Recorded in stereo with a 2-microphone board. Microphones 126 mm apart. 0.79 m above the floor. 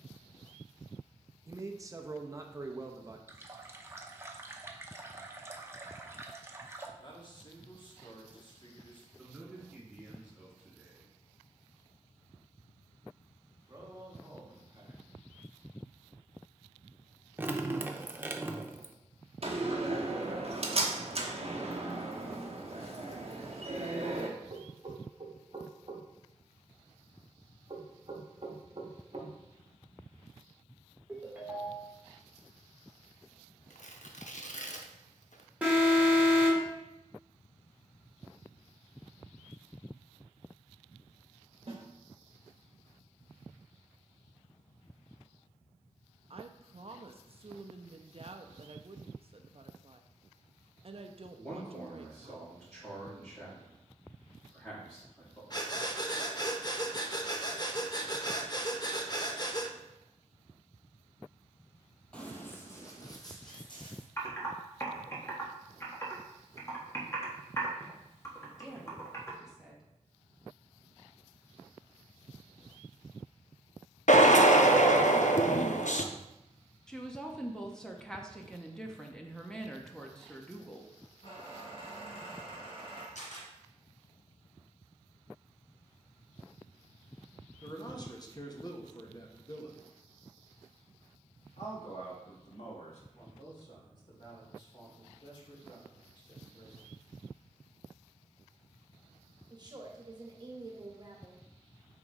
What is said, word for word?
He made several not very well divided. Not a single star disfigures the noted Indians of today. Run along home, pack. Suleiman bin Dawud that I wouldn't, said the butterfly. And I don't One want to break. One form I saw was charred and shattered. Perhaps, I thought. Damn, he said. She was often both sarcastic and indifferent in her manner towards Sir Dougal. The rhinoceros cares little for adaptability. I'll go out with the mowers. On both sides, the valley is swamped with desperate ravages, desperation. In short, it is an amiable rabble.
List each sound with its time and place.
1.5 s a man speaking: 25° right (ahead or behind), 0.5 m
3.3 s a running tap: 20° right (ahead or behind), 0.6 m
7.0 s a man speaking: 40° left (ahead or behind), 1.3 m
9.2 s a man speaking: 5° right (ahead or behind), 2.5 m
13.7 s a man speaking: 30° right (ahead or behind), 1.5 m
17.4 s dripping: 20° right (ahead or behind), 0.5 m
19.4 s a door slam: 50° right (ahead or behind), 0.9 m
24.5 s knocking: 50° right (ahead or behind), 1.1 m
31.1 s a ringtone: 15° right (ahead or behind), 1.1 m
33.7 s tearing paper: 75° left (ahead or behind), 0.7 m
35.6 s an alarm: 10° right (ahead or behind), 1.8 m
41.7 s a snare drum: 45° right (ahead or behind), 1.1 m
46.3 s a woman speaking: 50° right (ahead or behind), 0.5 m
51.4 s a man speaking: 15° left (ahead or behind), 3 m
55.5 s breathing: 35° left (ahead or behind), 0.6 m
62.1 s running footsteps: 10° left (ahead or behind), 1.0 m; by 64.1 s 40° left (ahead or behind), 1.9 m
64.2 s typing on a keyboard: 20° left (ahead or behind), 1.3 m
68.4 s a woman speaking: 5° right (ahead or behind), 1.2 m
74.1 s a drill: 75° left (ahead or behind), 0.5 m
76.9 s a woman speaking: 5° left (ahead or behind), 0.6 m
81.2 s a squeak: 50° left (ahead or behind), 2.5 m
83.2 s a camera shutter: 70° left (ahead or behind), 2.5 m
87.6 s a man speaking: 35° left (ahead or behind), 0.9 m
91.6 s a man speaking: 65° left (ahead or behind), 1.7 m
93.2 s a man speaking: 40° left (ahead or behind), 2.5 m
99.5 s a woman speaking: 35° right (ahead or behind), 1.1 m